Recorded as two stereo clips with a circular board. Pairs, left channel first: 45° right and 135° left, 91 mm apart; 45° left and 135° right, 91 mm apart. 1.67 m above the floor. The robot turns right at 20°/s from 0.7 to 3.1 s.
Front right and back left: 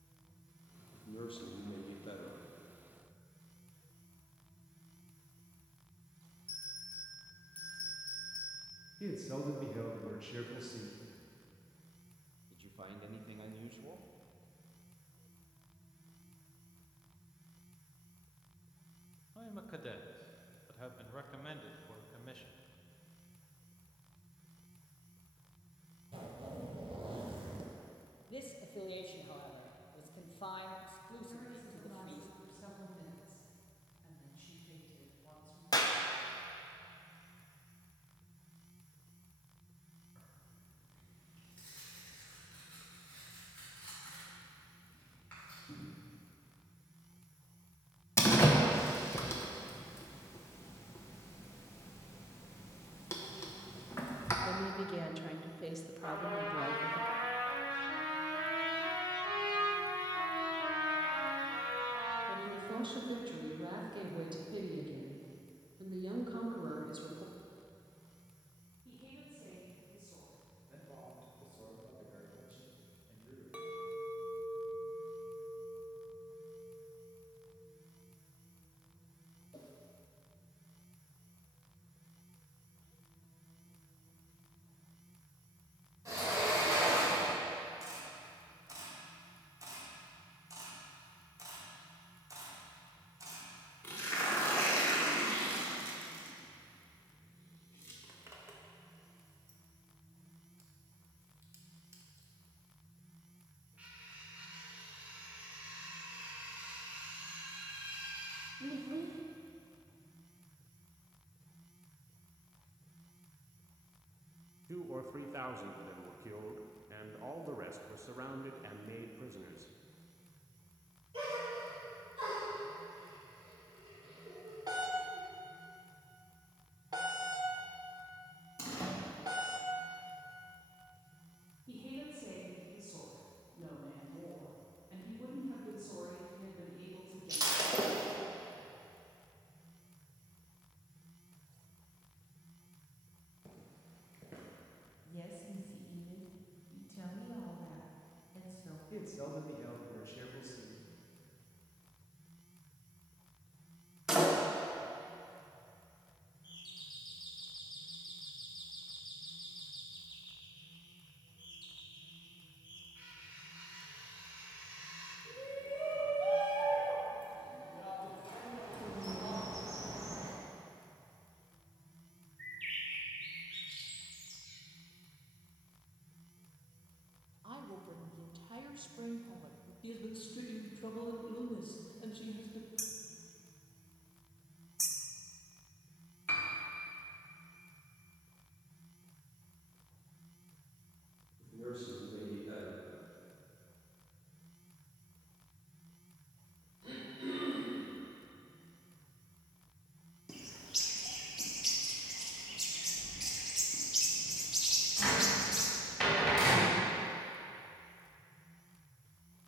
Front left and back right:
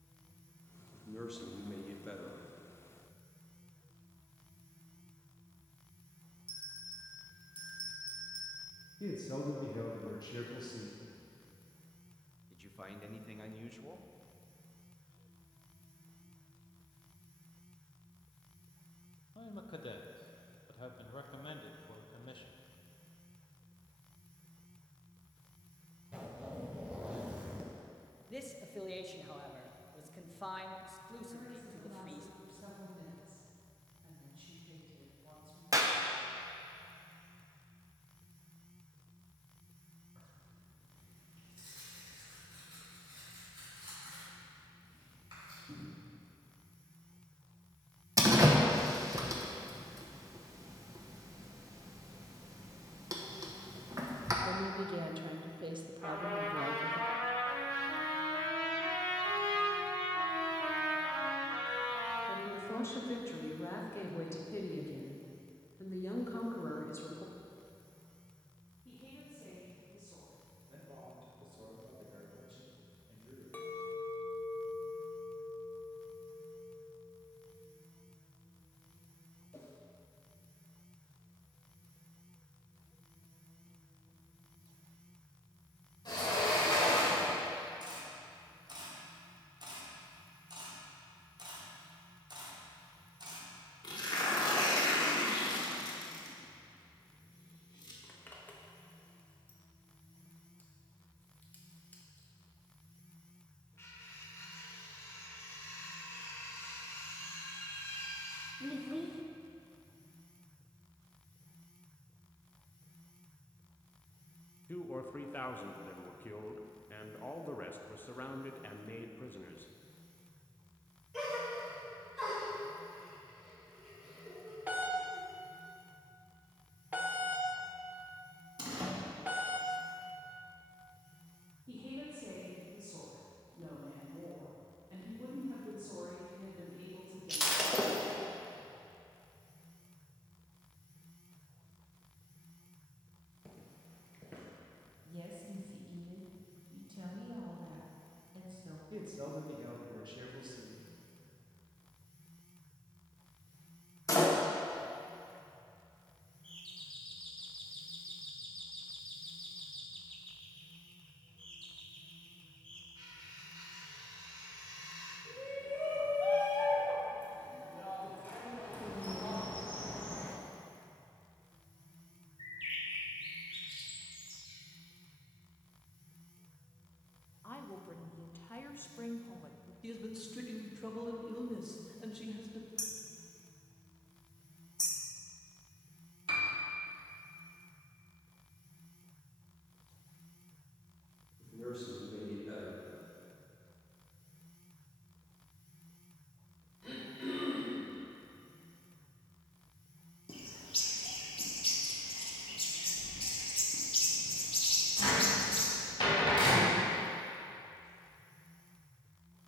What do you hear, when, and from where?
0.9 s a man speaking: 55° right, 0.9 m; by 2.4 s 25° right, 0.9 m
6.5 s a bell: 30° left, 1.2 m
9.0 s a man speaking: 50° left, 0.8 m
12.5 s a man speaking: 135° left, 0.5 m
19.4 s a man speaking: 35° left, 0.6 m
26.1 s a zipper: 145° left, 0.9 m
28.3 s a man speaking: 45° right, 0.7 m
31.3 s a woman speaking: 115° right, 2 m
35.7 s a clap: 85° right, 0.6 m
40.1 s tearing paper: 120° right, 3 m
45.7 s a cupboard door: 115° right, 2.5 m
48.2 s a door slam: 95° right, 0.8 m
54.4 s a woman speaking: 130° right, 0.6 m
56.0 s a trumpet: 120° left, 2.5 m
62.3 s a woman speaking: 105° left, 1.0 m
68.8 s a woman speaking: 115° left, 1.6 m
70.7 s a man speaking: 155° right, 2 m
73.5 s a clink: 80° left, 0.7 m
79.5 s a whoosh: 15° right, 1.0 m
86.0 s a sliding door: 85° left, 2 m
87.8 s a camera shutter: 175° right, 1.2 m
93.8 s tearing paper: 15° left, 1.4 m
98.0 s a zipper: 100° left, 1.0 m
103.8 s cutlery clinking: 75° left, 1.1 m
108.6 s a child speaking: 140° left, 0.6 m
114.7 s a man speaking: 100° left, 0.5 m
121.1 s a gasp: 140° left, 2.5 m
124.7 s a doorbell: 160° left, 0.9 m
128.6 s a door slam: 100° right, 1.8 m
131.7 s a woman speaking: 175° right, 1.4 m
137.3 s breaking glass: 140° left, 1.1 m
143.4 s footsteps: 130° left, 1.9 m; by 144.5 s 95° left, 1.9 m
145.1 s a woman speaking: 110° right, 1.0 m
148.9 s a man speaking: 105° right, 1.2 m
154.1 s a door slam: 55° left, 1.1 m
156.4 s a doorbell: 35° right, 0.9 m
162.9 s cutlery clinking: 160° right, 1.4 m
165.2 s a shout: 25° right, 1.3 m
168.4 s a bird: 110° left, 1.0 m
172.4 s a bird: 35° left, 1.5 m
177.4 s a woman speaking: 110° left, 0.6 m
179.8 s a man speaking: 50° right, 0.9 m
182.8 s hammering: 40° left, 0.8 m
186.3 s a piano: 115° right, 1.2 m
191.4 s a man speaking: 135° left, 3 m
196.8 s throat clearing: 135° left, 2.5 m
200.3 s a bird: 50° left, 1.0 m
205.0 s a cupboard door: 45° left, 3 m